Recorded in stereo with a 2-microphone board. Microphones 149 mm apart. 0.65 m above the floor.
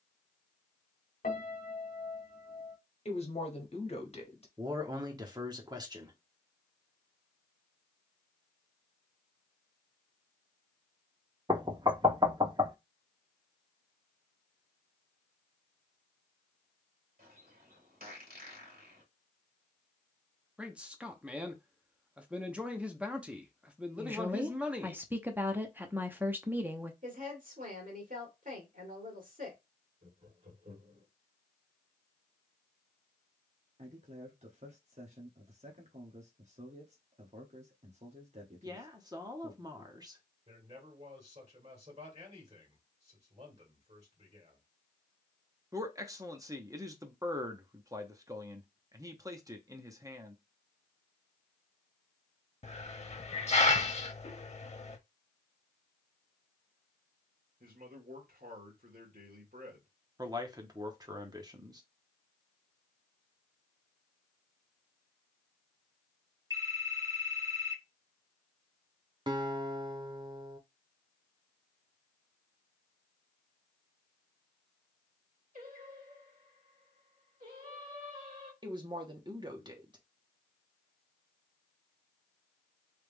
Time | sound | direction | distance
1.2 | a piano | 60° left (ahead or behind) | 1.3 m
3.0 | a woman speaking | 40° left (ahead or behind) | 1.2 m
4.6 | a man speaking | 25° right (ahead or behind) | 1.1 m
11.5 | knocking | 25° right (ahead or behind) | 0.6 m
17.2 | a bird | 70° right (ahead or behind) | 2 m
20.6 | a man speaking | 5° right (ahead or behind) | 0.7 m
24.0 | a woman speaking | 10° right (ahead or behind) | 0.7 m
27.0 | a woman speaking | 55° right (ahead or behind) | 1.8 m
30.0 | laughter | 40° right (ahead or behind) | 2 m
33.8 | a man speaking | 45° right (ahead or behind) | 1.0 m
38.6 | a woman speaking | 25° right (ahead or behind) | 1.0 m
40.5 | a man speaking | 40° right (ahead or behind) | 2.5 m
45.7 | a man speaking | 20° right (ahead or behind) | 0.7 m
52.6 | a hiss | 45° left (ahead or behind) | 0.6 m
57.6 | a man speaking | 60° right (ahead or behind) | 1.6 m
60.2 | a man speaking | 25° right (ahead or behind) | 1.0 m
66.5 | a phone ringing | 25° right (ahead or behind) | 1.2 m
69.3 | a guitar | 30° right (ahead or behind) | 0.6 m
75.5 | singing | 50° right (ahead or behind) | 2 m
78.6 | a woman speaking | 25° right (ahead or behind) | 1.1 m